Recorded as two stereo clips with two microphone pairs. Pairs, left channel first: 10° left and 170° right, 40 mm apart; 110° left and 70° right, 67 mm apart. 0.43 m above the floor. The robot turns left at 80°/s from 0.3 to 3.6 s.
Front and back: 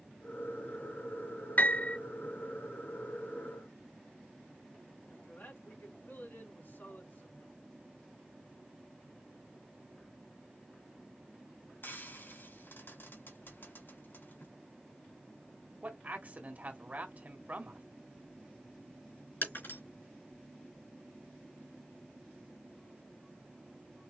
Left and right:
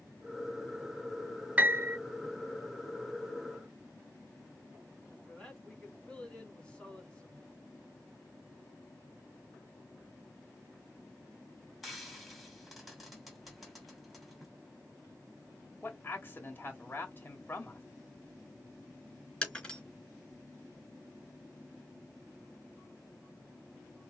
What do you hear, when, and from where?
1.6 s a piano: 10° right, 0.9 m; by 2.0 s 45° right, 0.9 m
5.1 s a man speaking: 30° left, 3 m
11.8 s frying: 15° left, 3 m
15.8 s a man speaking: 155° left, 2 m
19.4 s breaking glass: 30° left, 4 m